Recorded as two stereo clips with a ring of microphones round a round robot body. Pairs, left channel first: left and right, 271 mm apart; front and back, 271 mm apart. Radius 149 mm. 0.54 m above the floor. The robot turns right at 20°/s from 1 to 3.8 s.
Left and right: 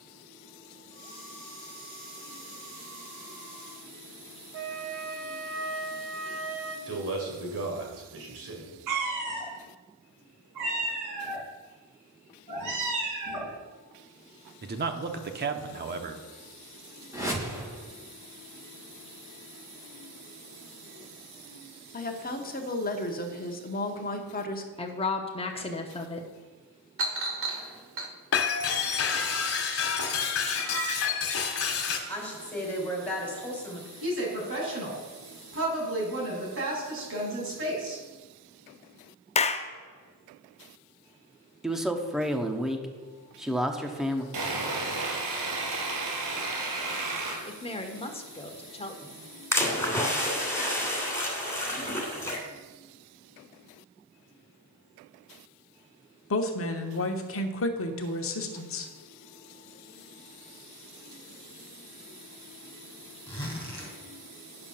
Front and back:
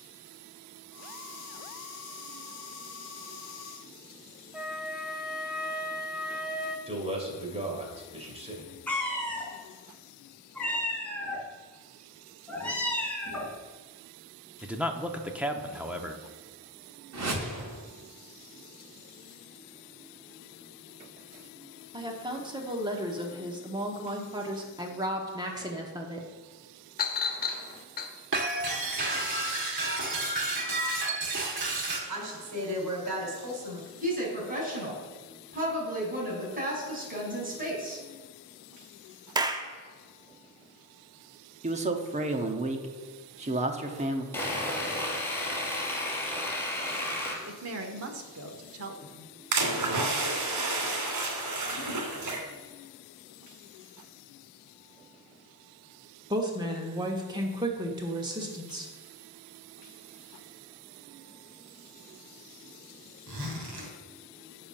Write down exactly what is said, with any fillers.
Feel less of the gods as you sing. He did not look at the cabinet, however. I have found several letters of his, them all to my father's. I robbed Maxineff of it. I should say they were about as wholesome. He's a professional. Probably one of the fastest guns in space. She was so frail and weak. She lost her family. If Mary must go to Cheltenham. Both man and wife came quickly to her assistance.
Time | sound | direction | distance
4.5 | a flute | 95° right | 1.0 m
6.9 | a man speaking | 115° right | 2.5 m
8.9 | a cat meowing | 85° right | 2.5 m
14.6 | a man speaking | 100° right | 0.9 m
17.1 | a whoosh | 165° right | 3.5 m
21.9 | a woman speaking | 115° left | 1.1 m
24.8 | a woman speaking | 125° left | 0.9 m
27.0 | a clink | 55° right | 1.3 m
28.3 | breaking glass | 125° left | 1.4 m
32.1 | a woman speaking | 175° left | 3 m
34.0 | a woman speaking | 125° right | 4.5 m
39.4 | a clap | 120° left | 0.5 m
41.6 | a man speaking | 175° right | 0.9 m
44.3 | sawing | 80° right | 2.5 m
47.5 | a woman speaking | 155° left | 1.2 m
49.5 | a splash | 170° left | 2.5 m
56.3 | a woman speaking | 110° left | 1.1 m
63.3 | a zipper | 170° left | 3.5 m